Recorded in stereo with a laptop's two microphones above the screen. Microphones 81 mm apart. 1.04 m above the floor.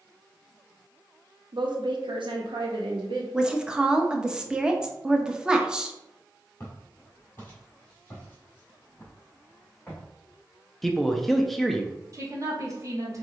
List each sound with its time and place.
1.5 s a woman speaking: 65° right (ahead or behind), 0.6 m; by 3.2 s 85° right, 1.5 m
3.3 s a woman speaking: 10° right (ahead or behind), 0.8 m
6.6 s footsteps: 25° left (ahead or behind), 1.2 m; by 10.0 s 20° left (ahead or behind), 2.5 m
10.8 s a man speaking: 5° left (ahead or behind), 0.5 m
12.1 s a woman speaking: 40° right (ahead or behind), 1.0 m